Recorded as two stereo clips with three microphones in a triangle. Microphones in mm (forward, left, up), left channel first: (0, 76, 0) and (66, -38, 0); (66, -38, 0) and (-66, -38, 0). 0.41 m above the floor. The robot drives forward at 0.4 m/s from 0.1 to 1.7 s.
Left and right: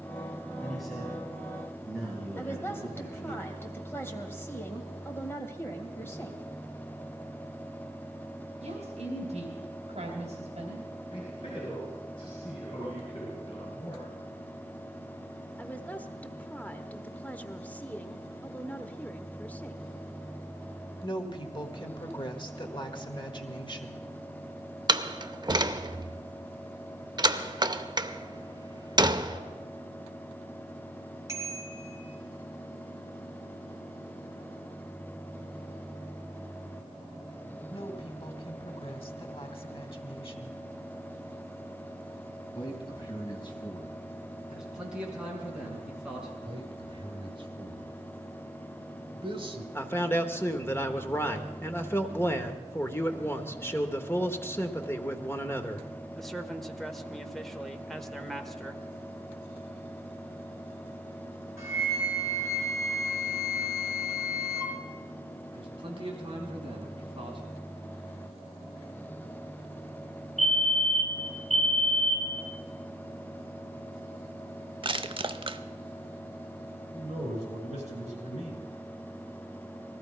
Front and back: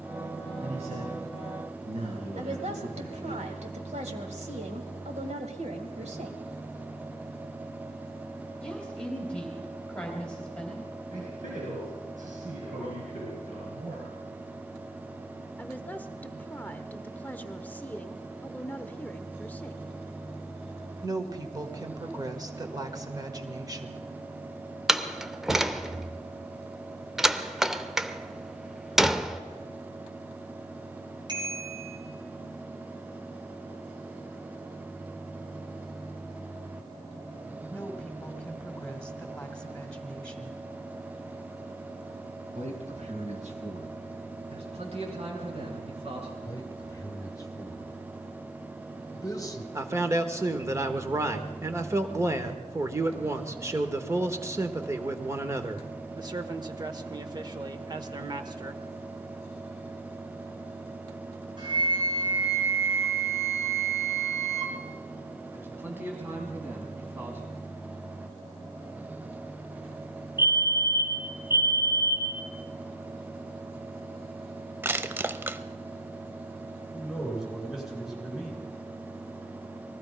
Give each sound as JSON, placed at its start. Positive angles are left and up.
{"t": 0.6, "sound": "a man speaking", "azimuth_deg": -150, "distance_m": 3.0}
{"t": 2.4, "sound": "a woman speaking", "azimuth_deg": -170, "distance_m": 1.9}
{"t": 8.6, "sound": "a woman speaking", "azimuth_deg": -80, "distance_m": 2.5}
{"t": 11.1, "sound": "a man speaking", "azimuth_deg": 170, "distance_m": 5.5}
{"t": 15.6, "sound": "a woman speaking", "azimuth_deg": 60, "distance_m": 0.9}
{"t": 21.0, "sound": "a woman speaking", "azimuth_deg": 140, "distance_m": 1.4}
{"t": 24.9, "sound": "a door slam", "azimuth_deg": -95, "distance_m": 0.6}
{"t": 31.3, "sound": "a bicycle bell", "azimuth_deg": -125, "distance_m": 3.0}
{"t": 37.7, "sound": "a woman speaking", "azimuth_deg": 80, "distance_m": 2.0}
{"t": 42.5, "sound": "a man speaking", "azimuth_deg": 170, "distance_m": 3.0}
{"t": 44.5, "sound": "a man speaking", "azimuth_deg": -145, "distance_m": 5.0}
{"t": 46.5, "sound": "a man speaking", "azimuth_deg": -45, "distance_m": 1.4}
{"t": 49.7, "sound": "a man speaking", "azimuth_deg": 160, "distance_m": 1.0}
{"t": 56.1, "sound": "a man speaking", "azimuth_deg": -155, "distance_m": 1.0}
{"t": 61.6, "sound": "a flute", "azimuth_deg": -130, "distance_m": 3.5}
{"t": 65.5, "sound": "a man speaking", "azimuth_deg": -105, "distance_m": 2.5}
{"t": 70.4, "sound": "a fire alarm", "azimuth_deg": -150, "distance_m": 1.8}
{"t": 74.8, "sound": "crushing", "azimuth_deg": -105, "distance_m": 0.6}
{"t": 76.9, "sound": "a man speaking", "azimuth_deg": -95, "distance_m": 6.5}